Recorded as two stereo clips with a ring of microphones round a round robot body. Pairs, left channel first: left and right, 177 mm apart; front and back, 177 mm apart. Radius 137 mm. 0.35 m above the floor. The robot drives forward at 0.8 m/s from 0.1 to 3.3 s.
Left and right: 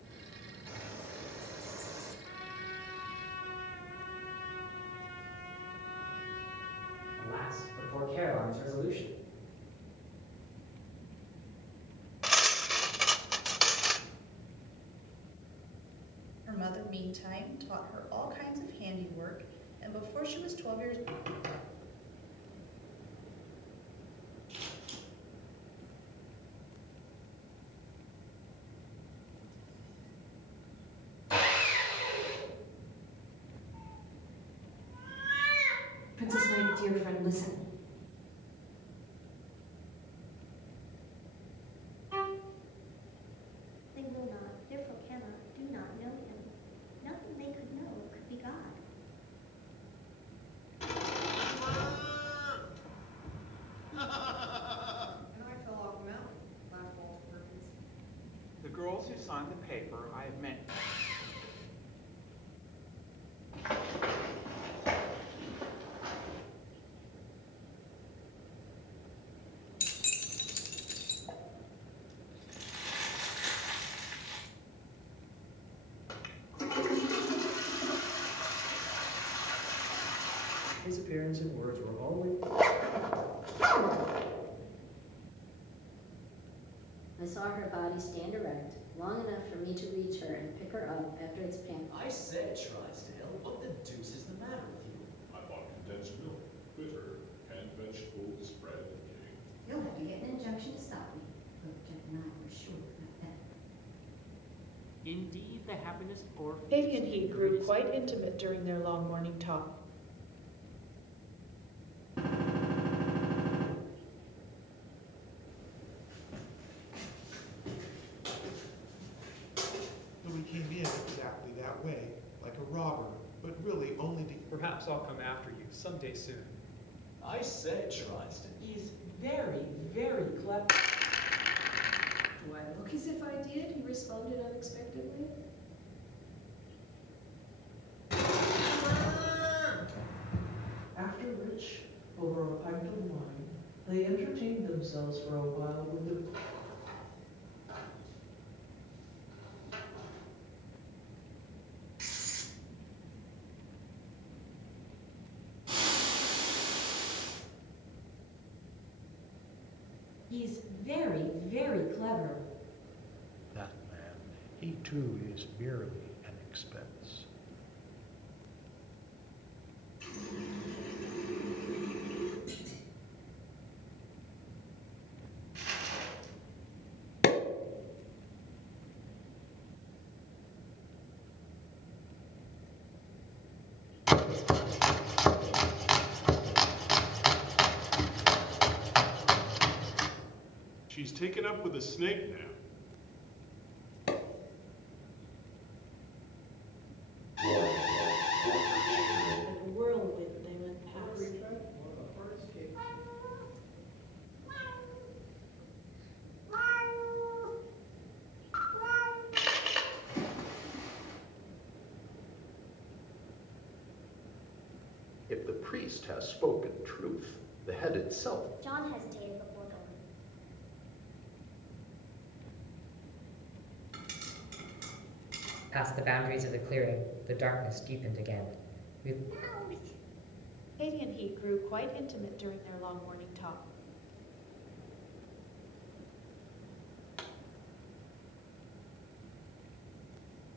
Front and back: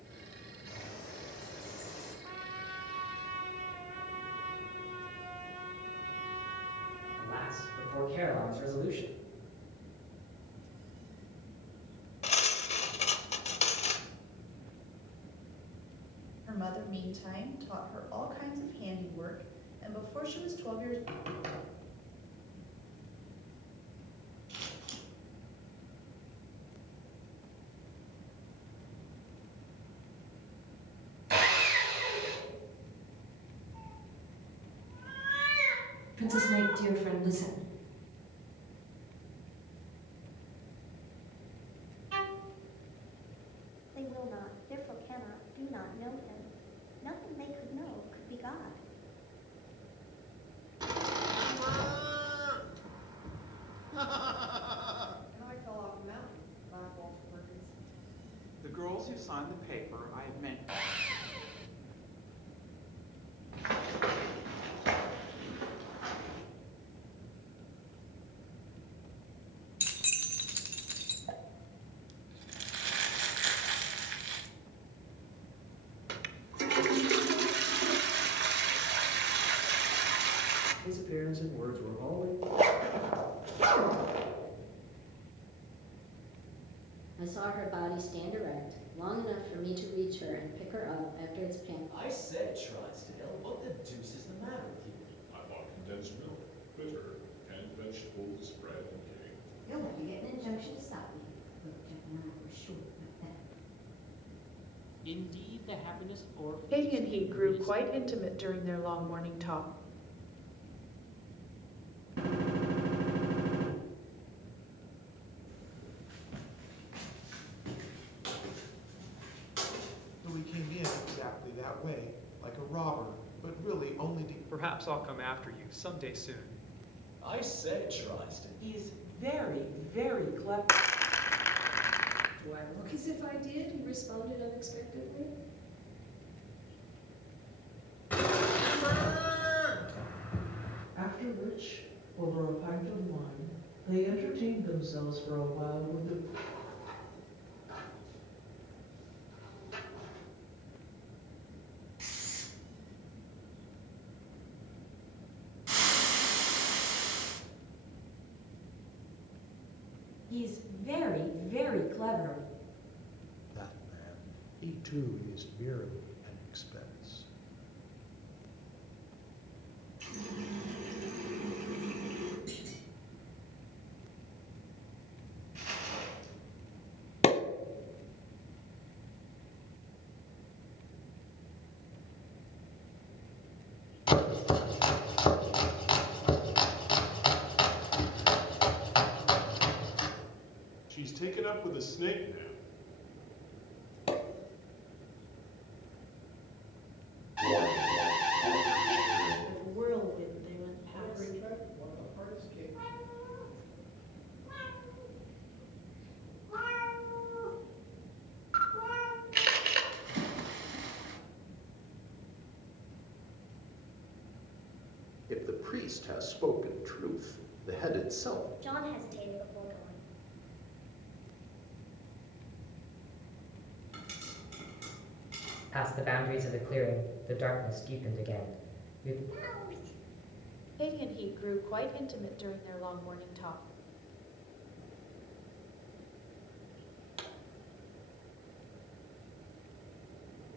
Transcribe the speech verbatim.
His appearance and words were always. I saw her body stand erect, long enough for me to reach her and pick her up after its pant. I said, Trisdale, what the deuce is the matter with you? I bought condensed milk, bitter, canned vegetables, bread, and cake. You'll have to get an injunction to stop me. Look, Jeff and I were sure about that. Indeed, the happiness of orphans. Katie and he grew quite intimate during their long morning talk. Louis came in exactly that way, like a robber, but really only to... Perhaps I'll come after you someday soon. I said, Tristan. He is very, very clever. Do I look as if I did? He responded unexpectedly. After which, over a pint of wine, they entertained themselves for a while with the... He's very, very clever. That man, he too is merely an expense. She's taken up with a snake now. Like a whirlwind they went past. One of the parts came. If the priest has spoken truth, the head itself... John hesitated before going. Past the boundaries of the clearing, the darkness deepened again. We... Katie and he grew quite intimate during their long morning talk.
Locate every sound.
0.7 s a bird: 15° right, 2.5 m; by 2.1 s 25° right, 1.8 m
2.2 s a trumpet: 110° left, 2 m; by 8.1 s 130° left, 2.5 m
7.2 s a man speaking: 155° left, 3 m
12.2 s cutlery clinking: straight ahead, 0.6 m
16.5 s a woman speaking: 110° right, 1.7 m
21.1 s knocking: 130° right, 1.7 m
24.5 s scissors: 150° right, 1.7 m
31.3 s sawing: 160° left, 2.5 m
33.7 s a cat meowing: 120° right, 3.5 m
36.2 s a woman speaking: 165° left, 4 m
42.1 s a violin: 175° right, 0.5 m
44.0 s a woman speaking: 75° left, 2.5 m
50.8 s laughter: 120° left, 1.1 m
55.3 s a woman speaking: 115° right, 3 m
58.6 s a woman speaking: 145° left, 1.5 m
60.7 s sawing: 95° left, 1.0 m
63.5 s running footsteps: 155° left, 2 m; by 66.4 s 165° right, 2.5 m
69.8 s keys jangling: 105° left, 1.2 m
71.3 s crumpling: straight behind, 0.8 m
76.1 s a toilet flushing: 165° left, 0.6 m
80.8 s a man speaking: 120° right, 1.6 m
82.4 s a zipper: straight behind, 1.2 m
87.2 s a woman speaking: 150° left, 1.2 m
91.9 s a man speaking: 120° right, 3.5 m
95.3 s a man speaking: 175° left, 5 m
99.7 s a woman speaking: 120° right, 2.5 m
105.0 s a man speaking: 20° left, 1.0 m
106.7 s a woman speaking: 90° right, 1.0 m
112.2 s a gunshot: 175° right, 3 m
115.5 s footsteps: 155° left, 1.7 m; by 121.2 s 160° right, 7.5 m
120.2 s a man speaking: 55° left, 1.4 m
124.5 s a man speaking: 95° left, 1.2 m
127.2 s a man speaking: 135° left, 2 m
128.6 s a woman speaking: 105° left, 2.5 m
130.7 s a rattle: 75° left, 0.6 m
132.4 s a woman speaking: 145° left, 4.5 m
138.1 s laughter: 80° left, 1.7 m
140.9 s a woman speaking: 160° right, 2.5 m
146.2 s a rattle: 130° right, 4 m
152.0 s writing: 120° right, 1.7 m
155.7 s frying: 160° right, 0.8 m
160.3 s a woman speaking: 75° left, 2.5 m
163.5 s a man speaking: 20° right, 0.8 m
170.0 s a running tap: 135° left, 1.7 m
172.5 s a clunk: 170° left, 4 m
175.6 s crumpling: 125° right, 1.2 m
177.2 s a pop: 60° left, 0.6 m
184.1 s chopping: straight ahead, 1.0 m
190.9 s a man speaking: 10° left, 1.2 m
194.1 s a pop: 60° left, 0.9 m
197.4 s an alarm: 100° left, 2.5 m
199.4 s a woman speaking: 140° right, 1.9 m
200.9 s a man speaking: 165° right, 4.5 m
202.8 s a cat meowing: 95° right, 2 m
208.5 s a camera shutter: straight behind, 1.0 m
209.9 s a splash: 165° left, 1.1 m
215.3 s a man speaking: 160° left, 1.4 m
218.6 s a woman speaking: 160° right, 1.8 m
223.9 s a pop: 120° right, 1.7 m
225.7 s a man speaking: 85° right, 1.9 m
229.2 s a child speaking: 135° right, 1.2 m
230.8 s a woman speaking: 55° left, 1.2 m
237.2 s a pop: 170° left, 1.2 m